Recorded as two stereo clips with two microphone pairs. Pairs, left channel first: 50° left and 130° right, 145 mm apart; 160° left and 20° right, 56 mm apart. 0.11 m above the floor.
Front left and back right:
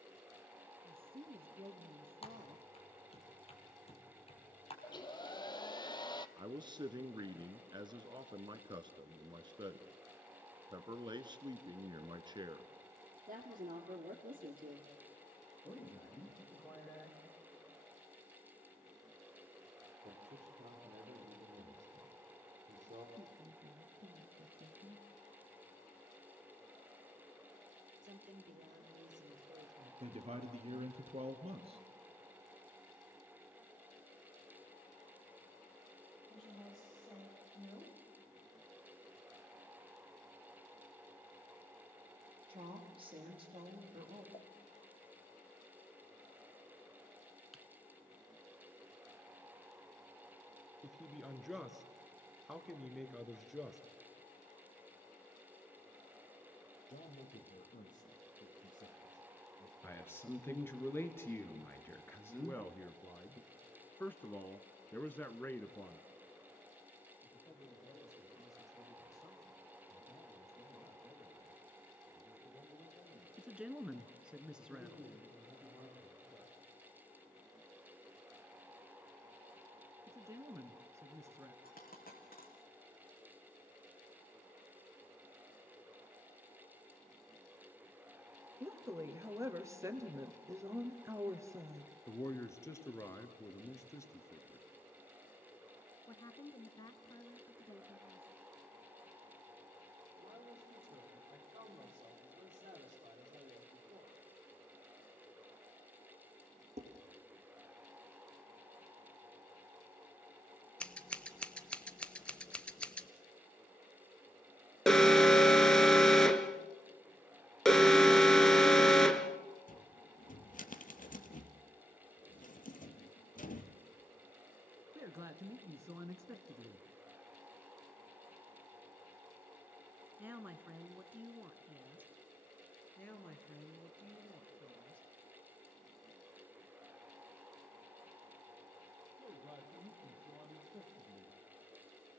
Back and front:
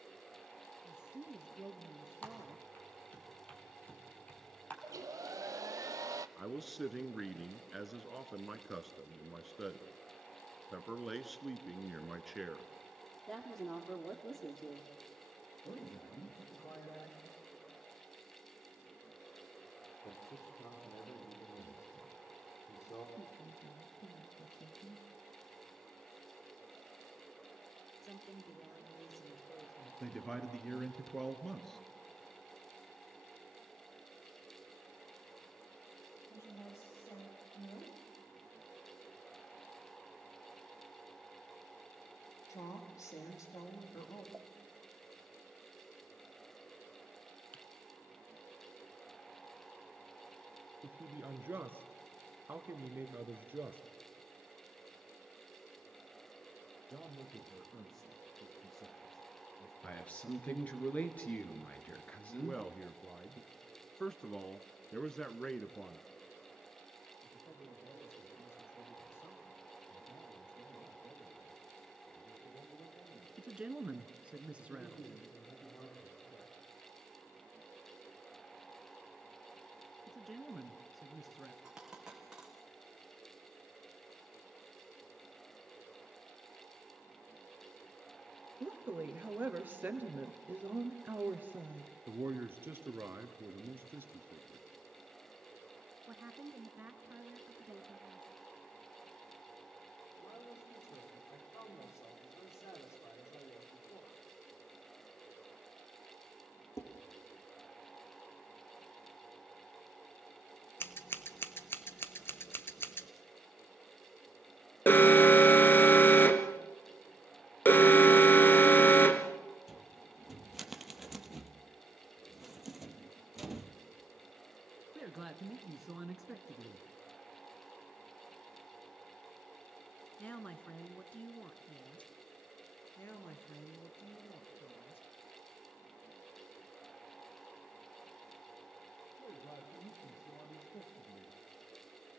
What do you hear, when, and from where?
0.8 s a woman speaking: 90° right, 1.7 m
2.2 s typing on a keyboard: 100° left, 3 m
4.8 s a hair dryer: 10° right, 0.6 m
6.4 s a man speaking: 110° right, 1.2 m
13.3 s a woman speaking: 115° right, 2.5 m
15.6 s a man speaking: 135° left, 6.5 m
20.0 s a man speaking: 170° right, 4 m
23.2 s a man speaking: 175° right, 2 m
28.0 s a woman speaking: 110° right, 2.5 m
30.0 s a man speaking: 120° right, 1.8 m
36.3 s a woman speaking: 140° left, 10 m
42.5 s a woman speaking: straight behind, 4.5 m
44.3 s a pop: 40° left, 1.2 m
47.5 s typing on a keyboard: 140° left, 0.8 m
50.8 s a man speaking: 40° right, 1.5 m
56.9 s a man speaking: 75° left, 3.5 m
59.8 s a man speaking: 115° left, 2 m
62.4 s a man speaking: 105° left, 1.1 m
67.2 s a man speaking: 120° left, 6.5 m
73.4 s a man speaking: 55° right, 1.1 m
74.7 s a man speaking: 140° left, 4.5 m
80.1 s a man speaking: 115° right, 1.0 m
81.6 s a dropped coin: 60° left, 4 m
88.6 s a woman speaking: 65° right, 1.8 m
92.1 s a man speaking: 10° right, 1.7 m
96.1 s a woman speaking: 20° left, 1.5 m
100.2 s a man speaking: 175° right, 5 m
106.8 s dishes clattering: 170° right, 3.5 m
110.8 s scissors: 130° left, 0.9 m
114.9 s an alarm: 135° left, 1.0 m
119.7 s a cupboard door: 70° left, 1.2 m
125.0 s a man speaking: 100° right, 1.3 m
130.2 s a woman speaking: 170° left, 1.1 m
133.0 s a woman speaking: 130° left, 2 m
139.2 s a man speaking: 150° left, 3.5 m